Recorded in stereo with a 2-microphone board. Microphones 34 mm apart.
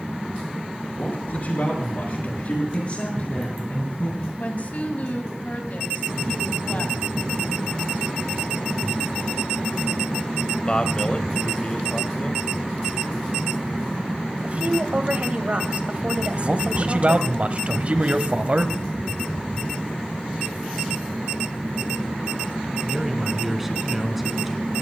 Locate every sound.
0.9 s a man speaking: 60° left (ahead or behind), 5.5 m; by 2.6 s 55° left (ahead or behind), 6.5 m
2.7 s a woman speaking: 45° left (ahead or behind), 5 m
4.4 s a woman speaking: 55° left (ahead or behind), 2.5 m
10.7 s a man speaking: 30° left (ahead or behind), 1.7 m
14.4 s a woman speaking: 40° right (ahead or behind), 1.6 m
16.4 s a man speaking: 40° right (ahead or behind), 1.4 m
22.8 s a man speaking: 5° right (ahead or behind), 3 m